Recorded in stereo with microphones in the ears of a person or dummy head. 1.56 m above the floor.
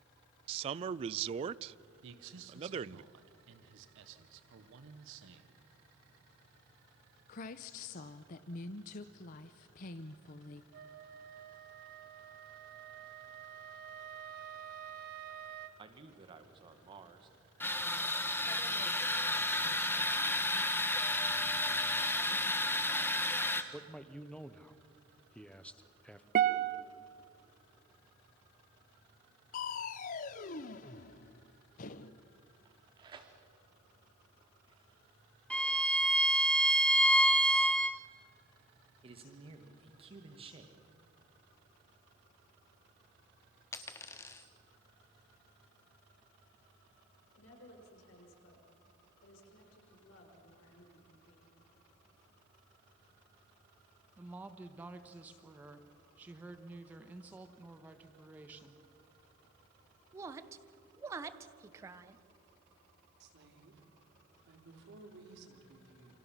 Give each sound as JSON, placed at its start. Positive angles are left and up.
{"t": 0.5, "sound": "a man speaking", "side_deg": -35, "distance_m": 0.5}
{"t": 2.0, "sound": "a man speaking", "side_deg": -80, "distance_m": 1.2}
{"t": 7.3, "sound": "a woman speaking", "side_deg": 50, "distance_m": 0.7}
{"t": 10.7, "sound": "a flute", "side_deg": -60, "distance_m": 1.6}
{"t": 15.8, "sound": "a man speaking", "side_deg": -30, "distance_m": 2.0}
{"t": 17.6, "sound": "crushing", "side_deg": 10, "distance_m": 1.3}
{"t": 23.7, "sound": "a man speaking", "side_deg": 5, "distance_m": 0.9}
{"t": 26.4, "sound": "a guitar", "side_deg": -40, "distance_m": 0.8}
{"t": 29.5, "sound": "crushing", "side_deg": 50, "distance_m": 0.9}
{"t": 32.6, "sound": "tearing paper", "side_deg": -25, "distance_m": 2.0}
{"t": 35.5, "sound": "a violin", "side_deg": 5, "distance_m": 0.8}
{"t": 39.0, "sound": "a man speaking", "side_deg": -30, "distance_m": 2.0}
{"t": 43.7, "sound": "a dropped coin", "side_deg": 15, "distance_m": 1.2}
{"t": 47.4, "sound": "a woman speaking", "side_deg": 80, "distance_m": 6.5}
{"t": 54.2, "sound": "a woman speaking", "side_deg": -10, "distance_m": 1.3}
{"t": 60.1, "sound": "a woman speaking", "side_deg": -20, "distance_m": 1.2}
{"t": 63.2, "sound": "a woman speaking", "side_deg": -75, "distance_m": 3.5}